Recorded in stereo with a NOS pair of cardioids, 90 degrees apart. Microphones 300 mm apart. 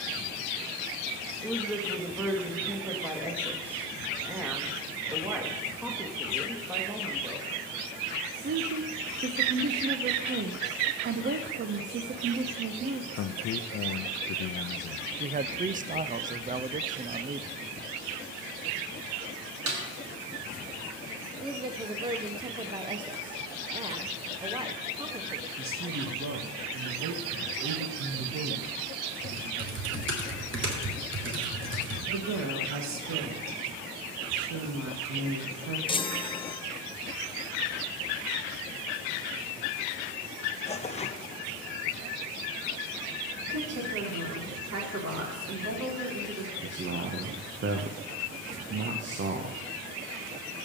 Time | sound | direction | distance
1.4 | a woman speaking | 5° right | 2.5 m
8.3 | a woman speaking | 35° right | 1.1 m
13.2 | a man speaking | 50° left | 0.7 m
15.2 | a man speaking | 25° right | 0.6 m
19.7 | a snare drum | 50° right | 4 m
21.4 | a woman speaking | 15° right | 1.0 m
25.6 | a man speaking | 45° right | 2 m
29.2 | typing on a keyboard | 40° right | 2.5 m
32.1 | a woman speaking | 65° right | 2.5 m
35.9 | a chime | 15° left | 0.7 m
40.7 | tearing paper | 20° left | 1.0 m
43.5 | a woman speaking | 55° right | 3.5 m
46.6 | a man speaking | 40° right | 1.4 m